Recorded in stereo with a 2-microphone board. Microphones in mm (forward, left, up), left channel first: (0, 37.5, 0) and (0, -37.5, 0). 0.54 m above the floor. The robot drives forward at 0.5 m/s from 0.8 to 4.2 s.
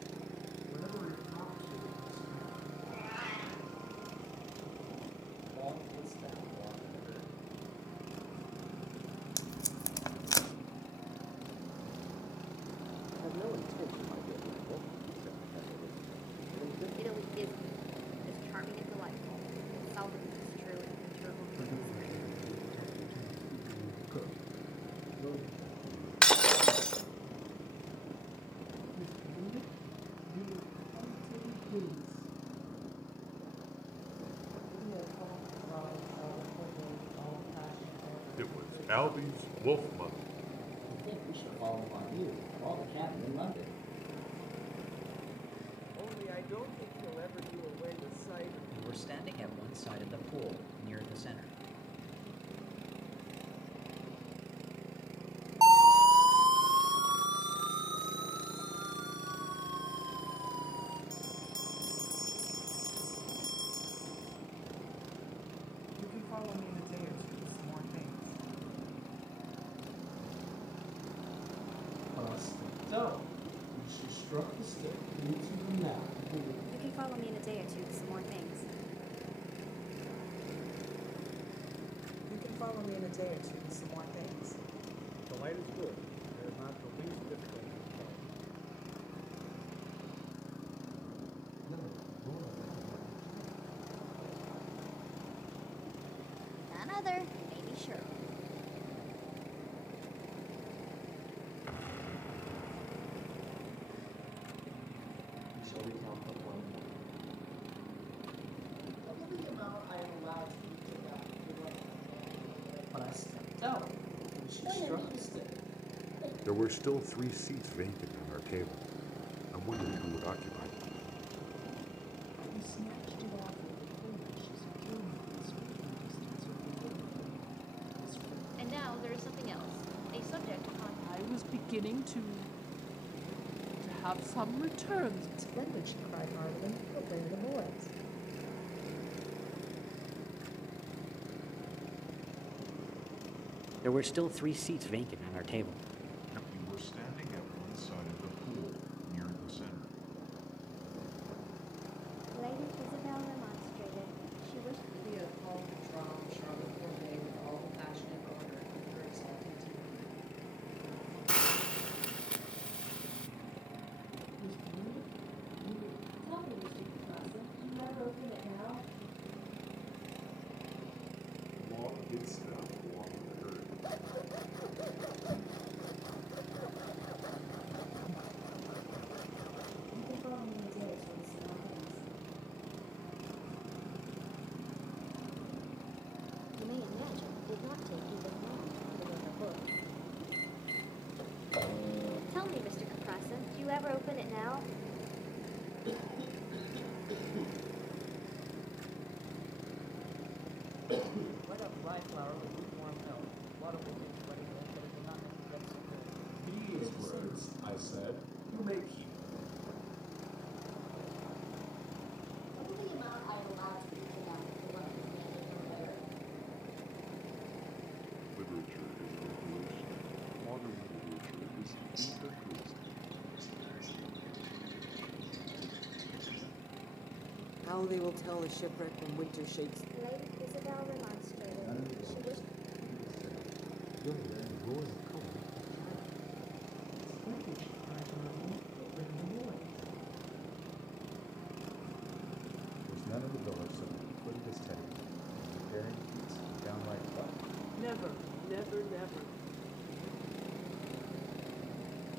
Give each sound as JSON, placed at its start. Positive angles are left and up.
{"t": 0.7, "sound": "a man speaking", "side_deg": 25, "distance_m": 7.0}
{"t": 2.8, "sound": "a cat meowing", "side_deg": 0, "distance_m": 8.5}
{"t": 5.4, "sound": "a man speaking", "side_deg": -55, "distance_m": 3.5}
{"t": 9.4, "sound": "tape being pulled", "side_deg": 50, "distance_m": 1.0}
{"t": 13.1, "sound": "a man speaking", "side_deg": -50, "distance_m": 1.6}
{"t": 17.0, "sound": "a woman speaking", "side_deg": -15, "distance_m": 2.0}
{"t": 21.6, "sound": "a man speaking", "side_deg": 70, "distance_m": 7.0}
{"t": 26.2, "sound": "breaking glass", "side_deg": 10, "distance_m": 1.1}
{"t": 28.9, "sound": "a man speaking", "side_deg": -30, "distance_m": 5.0}
{"t": 34.7, "sound": "a woman speaking", "side_deg": 40, "distance_m": 3.5}
{"t": 38.4, "sound": "a man speaking", "side_deg": -35, "distance_m": 2.0}
{"t": 40.8, "sound": "a man speaking", "side_deg": -85, "distance_m": 10.0}
{"t": 46.0, "sound": "a woman speaking", "side_deg": 30, "distance_m": 1.7}
{"t": 48.7, "sound": "a man speaking", "side_deg": -5, "distance_m": 2.5}
{"t": 55.6, "sound": "a siren", "side_deg": -50, "distance_m": 2.0}
{"t": 61.1, "sound": "a bell", "side_deg": 55, "distance_m": 3.5}
{"t": 66.0, "sound": "a woman speaking", "side_deg": 25, "distance_m": 3.5}
{"t": 72.2, "sound": "a man speaking", "side_deg": -60, "distance_m": 4.0}
{"t": 76.7, "sound": "a woman speaking", "side_deg": -5, "distance_m": 1.1}
{"t": 82.3, "sound": "a woman speaking", "side_deg": 45, "distance_m": 2.5}
{"t": 85.2, "sound": "a man speaking", "side_deg": 25, "distance_m": 2.0}
{"t": 91.7, "sound": "a man speaking", "side_deg": 65, "distance_m": 3.0}
{"t": 96.6, "sound": "a woman speaking", "side_deg": -5, "distance_m": 0.8}
{"t": 101.7, "sound": "an explosion", "side_deg": 25, "distance_m": 2.5}
{"t": 105.5, "sound": "a man speaking", "side_deg": -45, "distance_m": 4.5}
{"t": 109.0, "sound": "a woman speaking", "side_deg": -60, "distance_m": 7.0}
{"t": 112.9, "sound": "a man speaking", "side_deg": -55, "distance_m": 5.5}
{"t": 114.7, "sound": "a child speaking", "side_deg": -50, "distance_m": 3.0}
{"t": 116.5, "sound": "a man speaking", "side_deg": 35, "distance_m": 1.0}
{"t": 119.7, "sound": "a sliding door", "side_deg": 5, "distance_m": 1.1}
{"t": 122.5, "sound": "a woman speaking", "side_deg": 80, "distance_m": 3.5}
{"t": 128.6, "sound": "a woman speaking", "side_deg": 15, "distance_m": 2.5}
{"t": 131.0, "sound": "a woman speaking", "side_deg": -10, "distance_m": 0.8}
{"t": 135.4, "sound": "a woman speaking", "side_deg": 55, "distance_m": 2.0}
{"t": 143.8, "sound": "a man speaking", "side_deg": -5, "distance_m": 0.8}
{"t": 146.5, "sound": "a man speaking", "side_deg": 10, "distance_m": 4.5}
{"t": 152.3, "sound": "a woman speaking", "side_deg": -5, "distance_m": 1.2}
{"t": 154.9, "sound": "a woman speaking", "side_deg": -5, "distance_m": 9.0}
{"t": 161.3, "sound": "a hiss", "side_deg": 15, "distance_m": 1.0}
{"t": 164.4, "sound": "a man speaking", "side_deg": 70, "distance_m": 6.5}
{"t": 166.2, "sound": "a woman speaking", "side_deg": -85, "distance_m": 9.5}
{"t": 171.6, "sound": "a man speaking", "side_deg": 40, "distance_m": 4.5}
{"t": 173.8, "sound": "scissors", "side_deg": 60, "distance_m": 1.1}
{"t": 179.9, "sound": "a woman speaking", "side_deg": -55, "distance_m": 8.0}
{"t": 186.6, "sound": "a woman speaking", "side_deg": -65, "distance_m": 1.9}
{"t": 189.7, "sound": "a microwave", "side_deg": 65, "distance_m": 2.5}
{"t": 192.3, "sound": "a woman speaking", "side_deg": -15, "distance_m": 1.9}
{"t": 195.8, "sound": "a cough", "side_deg": -75, "distance_m": 6.5}
{"t": 201.5, "sound": "a man speaking", "side_deg": -60, "distance_m": 2.5}
{"t": 206.4, "sound": "a man speaking", "side_deg": -75, "distance_m": 6.5}
{"t": 212.5, "sound": "a woman speaking", "side_deg": 75, "distance_m": 5.5}
{"t": 218.3, "sound": "a man speaking", "side_deg": -10, "distance_m": 0.7}
{"t": 221.7, "sound": "a bird", "side_deg": -55, "distance_m": 3.0}
{"t": 227.6, "sound": "a man speaking", "side_deg": 50, "distance_m": 1.4}
{"t": 229.9, "sound": "a woman speaking", "side_deg": -55, "distance_m": 2.0}
{"t": 231.4, "sound": "a man speaking", "side_deg": 70, "distance_m": 3.5}
{"t": 234.0, "sound": "a man speaking", "side_deg": 55, "distance_m": 1.4}
{"t": 237.1, "sound": "a woman speaking", "side_deg": 15, "distance_m": 7.0}
{"t": 242.9, "sound": "a man speaking", "side_deg": 50, "distance_m": 1.8}
{"t": 247.8, "sound": "a woman speaking", "side_deg": 5, "distance_m": 1.7}